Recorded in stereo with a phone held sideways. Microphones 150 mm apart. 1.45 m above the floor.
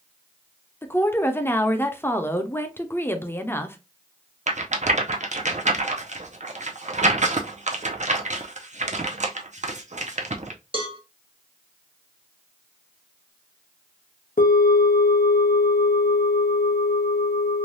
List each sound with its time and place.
0.8 s a woman speaking: 15° left (ahead or behind), 0.5 m
4.5 s a rattle: 50° right (ahead or behind), 0.5 m
10.7 s a cowbell: 35° right (ahead or behind), 0.7 m
14.4 s a bell: 75° left (ahead or behind), 0.9 m